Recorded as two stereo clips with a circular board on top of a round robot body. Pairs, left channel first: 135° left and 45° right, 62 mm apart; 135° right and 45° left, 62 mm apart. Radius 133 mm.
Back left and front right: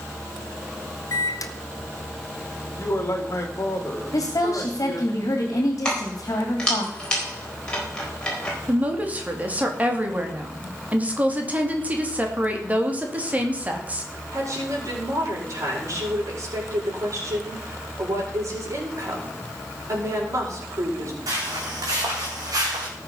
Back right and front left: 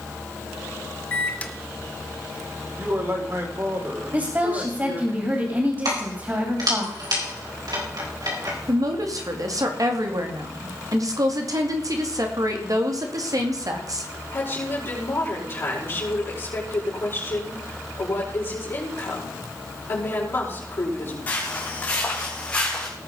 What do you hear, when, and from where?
1.1 s a microwave: 160° left, 1.1 m
2.8 s a man speaking: 90° left, 3 m
4.1 s a woman speaking: 105° left, 2.5 m
5.8 s keys jangling: 60° left, 4 m
8.7 s a woman speaking: 20° left, 2.5 m
14.3 s a woman speaking: 80° right, 5 m
21.3 s footsteps: 65° right, 4.5 m; by 22.9 s 60° right, 3.5 m